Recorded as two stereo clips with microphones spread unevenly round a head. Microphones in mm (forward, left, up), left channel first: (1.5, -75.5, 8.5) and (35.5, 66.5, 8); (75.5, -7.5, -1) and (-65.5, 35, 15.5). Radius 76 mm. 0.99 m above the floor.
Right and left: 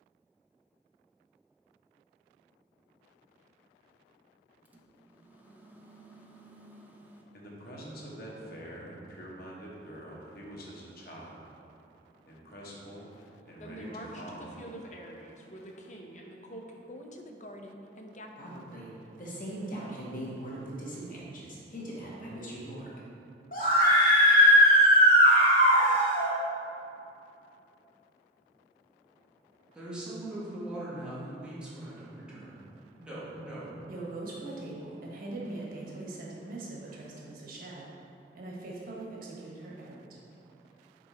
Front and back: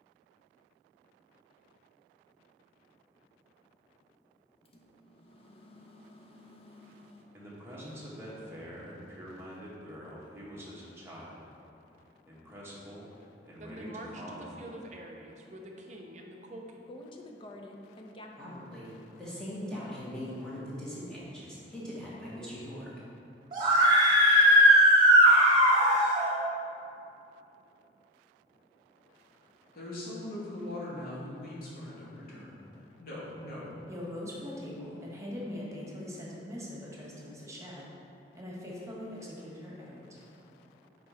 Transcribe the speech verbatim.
In the presence of that fair and pure-minded girl, he was as a child, impressible and Then they marched to the field of Ares, where the king and the Colchi go into the garden and gap. Probably the same doubt had been one of the disadvantages hinted at by Mister York. There is someone over the water now who weeps when I don't return. No, no. He arose from the table and handed me a daintily scented missive addressed to Missus Shadd, and I faithfully executed her errand.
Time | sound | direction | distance
4.7 | a microwave | straight ahead | 0.6 m
7.3 | a man speaking | 120° right | 1.1 m
13.6 | a woman speaking | 150° right | 0.7 m
16.9 | a woman speaking | 70° right | 0.5 m
18.4 | a woman speaking | 95° right | 1.4 m
23.5 | a scream | 130° right | 1.7 m
29.8 | a woman speaking | 5° right | 1.7 m
33.9 | a woman speaking | 90° left | 1.2 m